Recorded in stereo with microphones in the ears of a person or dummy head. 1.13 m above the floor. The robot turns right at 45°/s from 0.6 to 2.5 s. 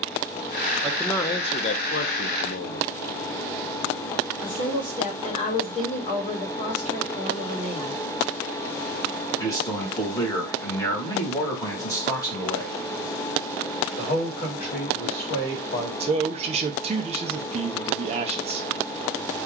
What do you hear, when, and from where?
0.8 s a man speaking: 5° left, 0.6 m; by 2.9 s 80° left, 0.6 m
4.4 s a woman speaking: 35° left (ahead or behind), 1.4 m
9.4 s a man speaking: 20° left (ahead or behind), 1.6 m
14.0 s a man speaking: 45° left (ahead or behind), 1.4 m
16.0 s a man speaking: 20° right (ahead or behind), 0.5 m